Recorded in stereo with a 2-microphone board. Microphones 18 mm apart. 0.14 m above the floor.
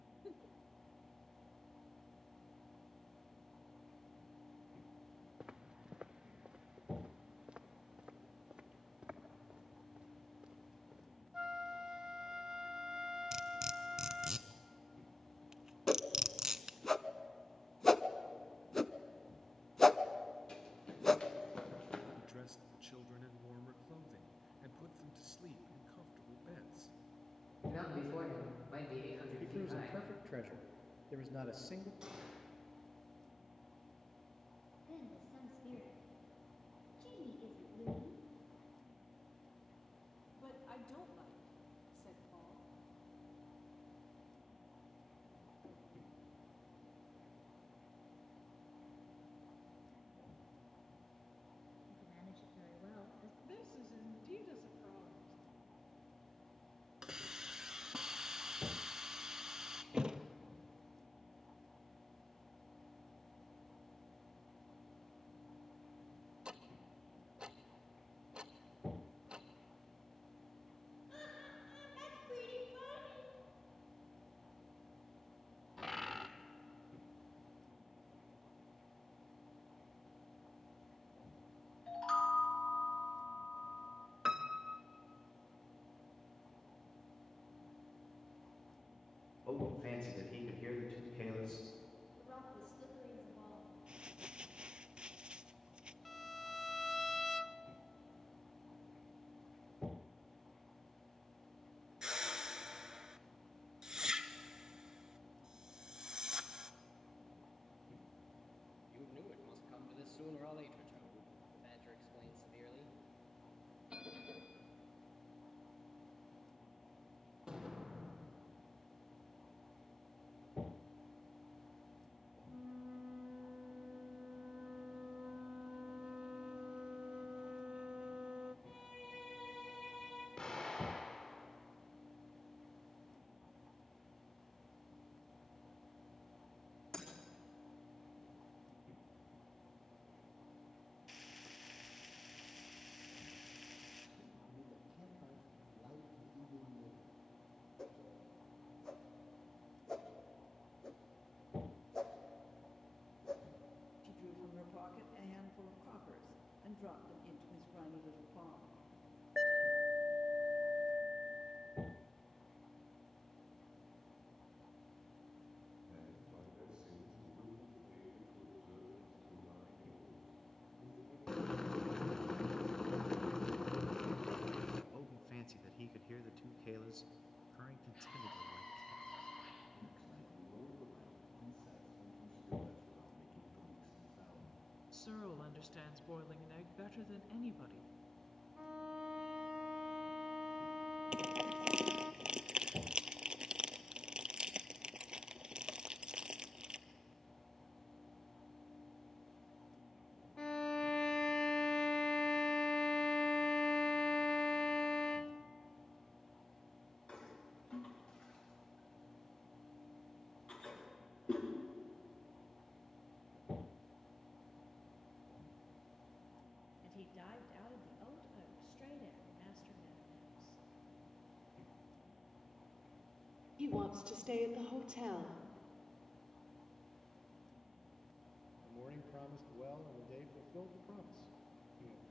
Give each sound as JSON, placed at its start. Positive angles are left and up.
{"t": 0.2, "sound": "a giggle", "side_deg": 10, "distance_m": 0.9}
{"t": 5.4, "sound": "footsteps", "side_deg": -40, "distance_m": 0.8}
{"t": 11.3, "sound": "a flute", "side_deg": -40, "distance_m": 0.8}
{"t": 13.3, "sound": "cutlery clinking", "side_deg": -30, "distance_m": 0.9}
{"t": 15.9, "sound": "a whoosh", "side_deg": 25, "distance_m": 0.7}
{"t": 20.5, "sound": "running footsteps", "side_deg": 65, "distance_m": 5.5}
{"t": 22.2, "sound": "a man speaking", "side_deg": -25, "distance_m": 1.7}
{"t": 27.7, "sound": "a man speaking", "side_deg": 60, "distance_m": 9.5}
{"t": 29.4, "sound": "a man speaking", "side_deg": -5, "distance_m": 3.0}
{"t": 32.0, "sound": "a gunshot", "side_deg": -35, "distance_m": 6.5}
{"t": 34.9, "sound": "a woman speaking", "side_deg": 70, "distance_m": 5.0}
{"t": 40.4, "sound": "a woman speaking", "side_deg": 75, "distance_m": 4.5}
{"t": 45.6, "sound": "knocking", "side_deg": 30, "distance_m": 5.0}
{"t": 51.9, "sound": "a woman speaking", "side_deg": 35, "distance_m": 2.0}
{"t": 53.4, "sound": "a woman speaking", "side_deg": 60, "distance_m": 3.0}
{"t": 57.0, "sound": "a hiss", "side_deg": -35, "distance_m": 1.3}
{"t": 59.9, "sound": "a thud", "side_deg": -50, "distance_m": 1.2}
{"t": 66.5, "sound": "ticking", "side_deg": -60, "distance_m": 1.2}
{"t": 71.1, "sound": "laughter", "side_deg": 30, "distance_m": 4.0}
{"t": 75.8, "sound": "a bird", "side_deg": 15, "distance_m": 1.4}
{"t": 81.9, "sound": "a chime", "side_deg": 45, "distance_m": 0.9}
{"t": 84.2, "sound": "a piano", "side_deg": -40, "distance_m": 0.9}
{"t": 89.5, "sound": "a man speaking", "side_deg": 60, "distance_m": 9.5}
{"t": 92.2, "sound": "a woman speaking", "side_deg": 50, "distance_m": 5.0}
{"t": 93.9, "sound": "crumpling", "side_deg": -75, "distance_m": 0.6}
{"t": 96.0, "sound": "a violin", "side_deg": 10, "distance_m": 0.7}
{"t": 102.0, "sound": "a whoosh", "side_deg": -35, "distance_m": 1.0}
{"t": 108.9, "sound": "a man speaking", "side_deg": 55, "distance_m": 3.0}
{"t": 113.9, "sound": "a bell", "side_deg": -50, "distance_m": 3.5}
{"t": 117.5, "sound": "an explosion", "side_deg": -35, "distance_m": 5.0}
{"t": 122.5, "sound": "a flute", "side_deg": -80, "distance_m": 0.8}
{"t": 128.7, "sound": "a violin", "side_deg": 25, "distance_m": 6.5}
{"t": 130.4, "sound": "an explosion", "side_deg": 55, "distance_m": 9.5}
{"t": 136.9, "sound": "breaking glass", "side_deg": 45, "distance_m": 5.0}
{"t": 141.1, "sound": "frying", "side_deg": 0, "distance_m": 1.6}
{"t": 144.2, "sound": "a man speaking", "side_deg": -20, "distance_m": 6.5}
{"t": 147.8, "sound": "a whoosh", "side_deg": 35, "distance_m": 3.0}
{"t": 154.0, "sound": "a woman speaking", "side_deg": 50, "distance_m": 3.0}
{"t": 159.4, "sound": "an alarm", "side_deg": -20, "distance_m": 1.6}
{"t": 165.8, "sound": "a man speaking", "side_deg": -50, "distance_m": 10.0}
{"t": 171.3, "sound": "boiling", "side_deg": 35, "distance_m": 0.7}
{"t": 174.9, "sound": "a man speaking", "side_deg": 35, "distance_m": 1.2}
{"t": 177.9, "sound": "a scream", "side_deg": 75, "distance_m": 8.5}
{"t": 179.7, "sound": "a man speaking", "side_deg": 85, "distance_m": 8.5}
{"t": 184.9, "sound": "a woman speaking", "side_deg": 35, "distance_m": 1.4}
{"t": 188.6, "sound": "a violin", "side_deg": -50, "distance_m": 1.9}
{"t": 191.1, "sound": "crushing", "side_deg": -55, "distance_m": 0.9}
{"t": 200.4, "sound": "a violin", "side_deg": 45, "distance_m": 0.7}
{"t": 207.1, "sound": "a toilet flushing", "side_deg": 85, "distance_m": 7.0}
{"t": 216.8, "sound": "a woman speaking", "side_deg": 55, "distance_m": 3.0}
{"t": 223.6, "sound": "a woman speaking", "side_deg": -65, "distance_m": 3.0}
{"t": 228.6, "sound": "a man speaking", "side_deg": 50, "distance_m": 3.0}